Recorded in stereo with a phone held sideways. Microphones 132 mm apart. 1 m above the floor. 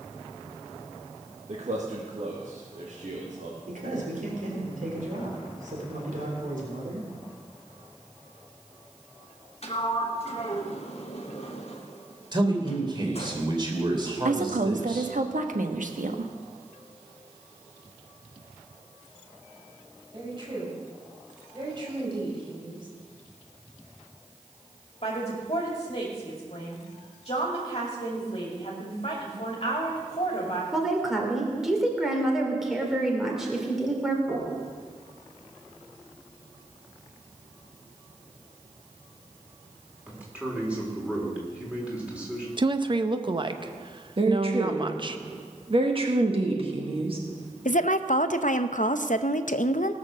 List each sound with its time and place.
1.5 s a man speaking: 60° right (ahead or behind), 1.1 m
3.7 s a man speaking: 80° right, 3.5 m
9.6 s a sliding door: 50° left (ahead or behind), 1.5 m
12.3 s a man speaking: 35° right (ahead or behind), 3 m
14.2 s a woman speaking: 80° right, 1.2 m
20.1 s a woman speaking: 40° right (ahead or behind), 5 m
25.0 s a woman speaking: 50° left (ahead or behind), 2.5 m
30.7 s a woman speaking: centre (ahead or behind), 3 m
34.3 s knocking: 30° right (ahead or behind), 6 m
40.1 s a man speaking: 10° right (ahead or behind), 4 m
42.6 s a woman speaking: 40° right (ahead or behind), 0.8 m
44.2 s a woman speaking: 45° right (ahead or behind), 1.5 m
47.6 s a woman speaking: 75° left (ahead or behind), 0.6 m